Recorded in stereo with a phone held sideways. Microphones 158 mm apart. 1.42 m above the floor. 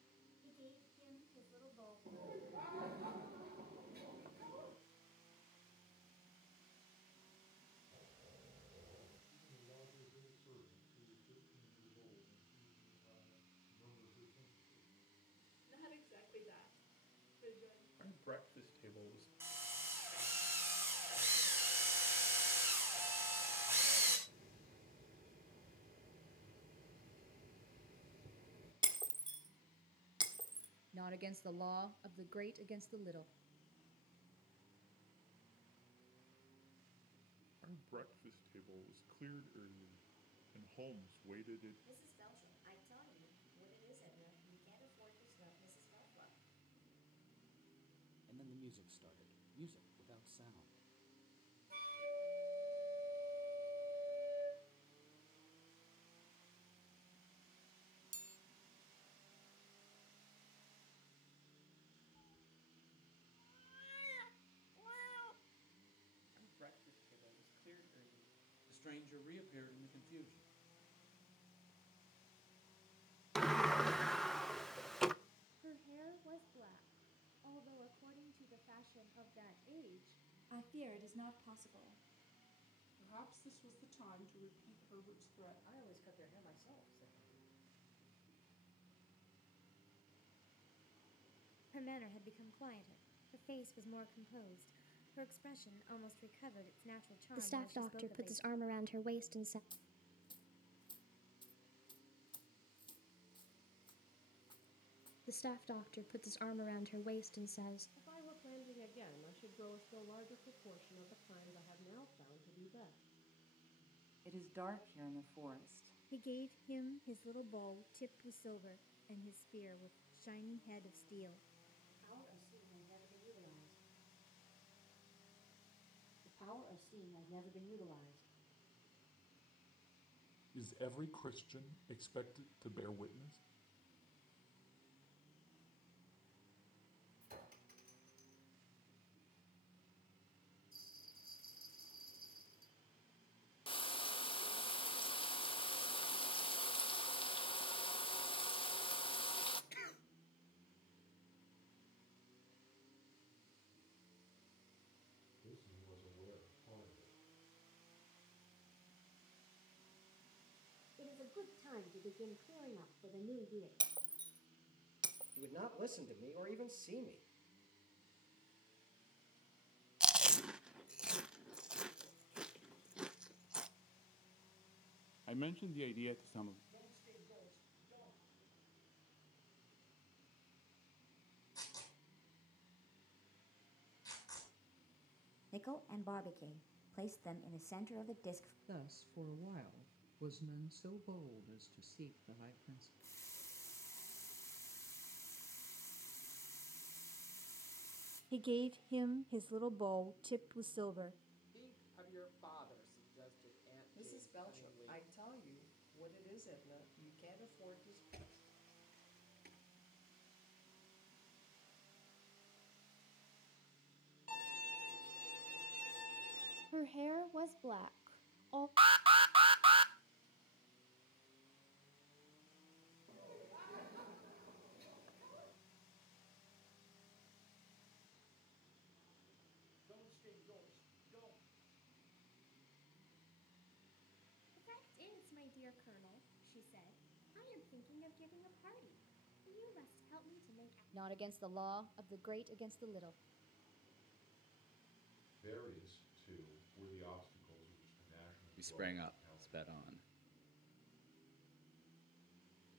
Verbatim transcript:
He gave him his little bowl. Not exactly that. Our breakfast table was not against the law of the great against the little. Our breakfast table was cleared early, and Holmes waited it. Missus Felsham, I tell you what it is, Edna. You can't afford to snub Missus Felsham. And then the music started. Music without sound. Breakfast table was cleared early. The stranger reappeared in the confusion. Her hair was black, although according to the fashion of that age, I fear it is not possible. Perhaps this was the time to repeat Herbert's threat. I always cut their hair myself, said Henry. Her manner had become quieter. Her face was more composed. Her expression almost recovered its natural charm. The staff doctor put his arm around her waist and said, The staff doctor puts his arm around her waist and says, If I were planting again, I should grow a still larger proportion of the kinds I have now found to be best. It is dark here in the forest. He gave him his little bowl tipped with silver and his spear with shining head of steel. Power of seeing has never been utilized. The power of seeing has never been utilized. Is every Christian expected to bear witness? Listen was aware of part of it. It is a good time to begin clearing up for the new year. You would not listen to me or even see me. I mentioned the idea to some of them. Nickel and Barbicane placed them in the center of the disc. Thus, for a while, was none so bold as to seek the high principle. He gave him his little bowl tipped with silver. Think of your father, suggested Aunt Missus Beltram, I tell you what it is, Edna. You can't afford to... Her hair was black. All Don't stay yours. Don't. The fact is, my dear Colonel, she said, I am thinking of giving a party. You must help me to make... Not against the law of the great against the little. Various Two were the obstacles which the national... We sprang up, sped on.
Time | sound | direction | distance
0.4 | a woman speaking | 10° right (ahead or behind) | 7.5 m
2.0 | laughter | 80° right | 1.3 m
7.9 | a zipper | 65° right (ahead or behind) | 4 m
9.3 | a man speaking | 30° left (ahead or behind) | 7.5 m
15.7 | a woman speaking | 80° left | 4 m
18.0 | a man speaking | 75° left (ahead or behind) | 2.5 m
19.4 | a drill | 15° right (ahead or behind) | 5 m
24.3 | a hiss | 65° right (ahead or behind) | 5 m
28.8 | breaking glass | 25° right (ahead or behind) | 1.5 m
30.9 | a woman speaking | 75° right (ahead or behind) | 0.7 m
37.6 | a man speaking | 65° right (ahead or behind) | 0.9 m
41.9 | a woman speaking | 85° right | 6 m
48.3 | a man speaking | 35° right (ahead or behind) | 1.2 m
51.7 | a flute | 70° right (ahead or behind) | 2.5 m
58.1 | a chime | 55° right (ahead or behind) | 0.7 m
62.1 | a cat meowing | 40° left (ahead or behind) | 1.3 m
66.3 | a man speaking | 80° right | 3 m
68.7 | a man speaking | 80° left | 3 m
73.3 | a sliding door | centre (ahead or behind) | 0.5 m
75.6 | a woman speaking | 70° right (ahead or behind) | 1.1 m
80.5 | a woman speaking | 50° right (ahead or behind) | 2 m
83.0 | a woman speaking | 45° left (ahead or behind) | 3.5 m
85.6 | a man speaking | 60° left (ahead or behind) | 2.5 m
91.7 | a woman speaking | 60° left (ahead or behind) | 0.9 m
97.4 | a woman speaking | 65° right (ahead or behind) | 0.6 m
99.7 | a dropped coin | 30° left (ahead or behind) | 1.2 m
105.3 | a woman speaking | 80° left | 0.8 m
108.0 | a woman speaking | 45° left (ahead or behind) | 1.2 m
114.2 | a woman speaking | 15° right (ahead or behind) | 1.9 m
116.1 | a woman speaking | 65° left (ahead or behind) | 0.5 m
121.9 | a woman speaking | 80° right | 4.5 m
126.2 | a woman speaking | 40° left (ahead or behind) | 2.5 m
130.5 | a man speaking | 30° left (ahead or behind) | 1.5 m
137.2 | a clink | 70° right (ahead or behind) | 3 m
140.7 | a bell | 70° right (ahead or behind) | 2 m
143.7 | frying | 35° left (ahead or behind) | 0.8 m
149.7 | a cough | 80° left | 1.1 m
155.4 | a man speaking | 45° left (ahead or behind) | 5.5 m
161.0 | a woman speaking | 25° right (ahead or behind) | 1.9 m
163.8 | breaking glass | 25° right (ahead or behind) | 0.6 m
165.4 | a man speaking | 60° right (ahead or behind) | 2.5 m
170.0 | chewing | 5° right (ahead or behind) | 0.5 m
175.3 | a man speaking | 40° left (ahead or behind) | 0.5 m
176.7 | a man speaking | 80° right | 6.5 m
181.6 | tearing paper | 25° left (ahead or behind) | 5.5 m
185.5 | a woman speaking | 15° left (ahead or behind) | 1.3 m
188.7 | a woman speaking | 75° right (ahead or behind) | 0.7 m
193.0 | a running tap | 20° left (ahead or behind) | 1.8 m
198.3 | a woman speaking | 30° right (ahead or behind) | 0.6 m
201.5 | a woman speaking | 25° left (ahead or behind) | 2.5 m
203.9 | a woman speaking | 60° left (ahead or behind) | 3 m
208.1 | a thud | 80° right | 7 m
214.3 | a violin | 60° left (ahead or behind) | 7 m
216.7 | a woman speaking | 40° right (ahead or behind) | 0.7 m
218.8 | an alarm | 35° right (ahead or behind) | 0.6 m
223.1 | laughter | 80° right | 2 m
229.8 | a man speaking | 5° right (ahead or behind) | 8.5 m
234.6 | a woman speaking | 75° left (ahead or behind) | 1.7 m
240.9 | a woman speaking | 35° right (ahead or behind) | 0.6 m
245.4 | a man speaking | 30° left (ahead or behind) | 7.5 m
248.6 | a man speaking | 80° right | 0.6 m